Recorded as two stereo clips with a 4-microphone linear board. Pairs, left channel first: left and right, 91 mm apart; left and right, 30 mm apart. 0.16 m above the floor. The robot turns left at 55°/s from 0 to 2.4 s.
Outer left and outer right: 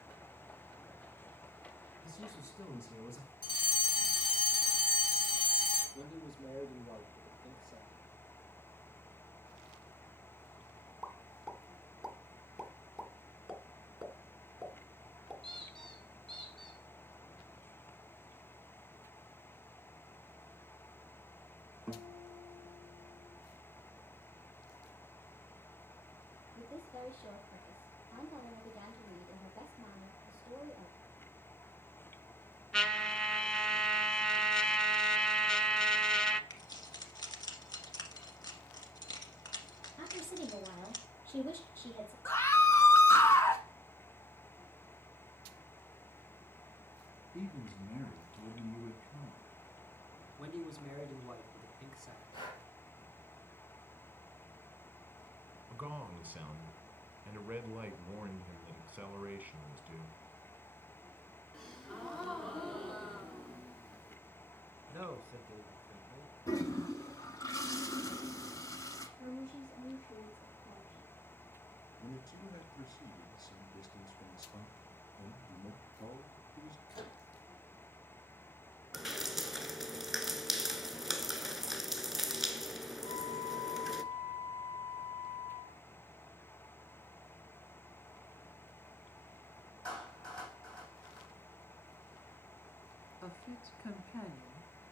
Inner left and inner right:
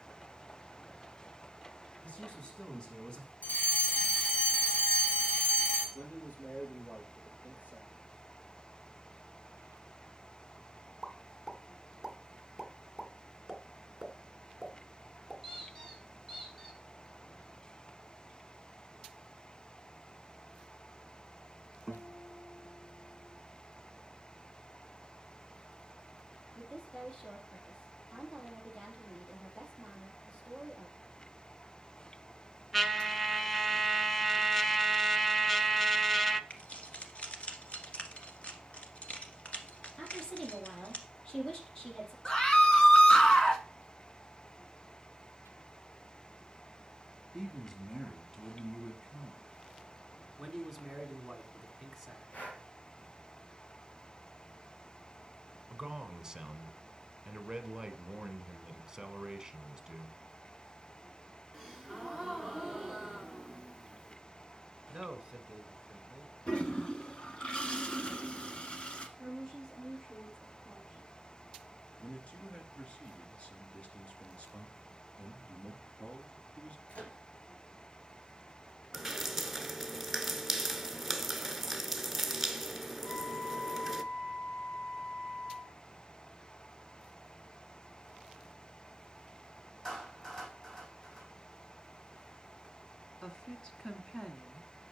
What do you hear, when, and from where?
2.0 s a man speaking: 50° left (ahead or behind), 7 m; by 3.3 s 30° left (ahead or behind), 7 m
3.4 s a fire alarm: 60° left (ahead or behind), 4.5 m
5.9 s a man speaking: 70° left (ahead or behind), 4.5 m
11.0 s a pop: 10° right (ahead or behind), 1.5 m
15.4 s a squeak: 10° left (ahead or behind), 3.5 m
21.9 s a guitar: centre (ahead or behind), 1.8 m
26.6 s a woman speaking: 25° left (ahead or behind), 4.5 m
32.7 s a trumpet: 5° left (ahead or behind), 0.6 m
36.5 s keys jangling: 45° left (ahead or behind), 1.5 m
40.0 s a woman speaking: 25° left (ahead or behind), 4 m
42.2 s a scream: 25° left (ahead or behind), 1.4 m
47.3 s a man speaking: 15° left (ahead or behind), 1.4 m
50.4 s a man speaking: 5° left (ahead or behind), 1.6 m
52.3 s breathing: 55° left (ahead or behind), 3.5 m
55.7 s a man speaking: 20° right (ahead or behind), 1.0 m
61.5 s a gasp: 5° left (ahead or behind), 2.5 m
64.9 s a man speaking: 25° right (ahead or behind), 1.1 m
66.5 s a toilet flushing: 35° left (ahead or behind), 1.4 m
69.2 s a woman speaking: 25° left (ahead or behind), 5.5 m
72.0 s a man speaking: 45° left (ahead or behind), 2.5 m
76.9 s a microwave: 50° left (ahead or behind), 2.5 m
78.9 s dripping: 5° right (ahead or behind), 0.9 m
83.0 s a flute: 55° left (ahead or behind), 4 m
89.8 s a clap: 10° left (ahead or behind), 5.5 m
93.2 s a woman speaking: 25° left (ahead or behind), 1.3 m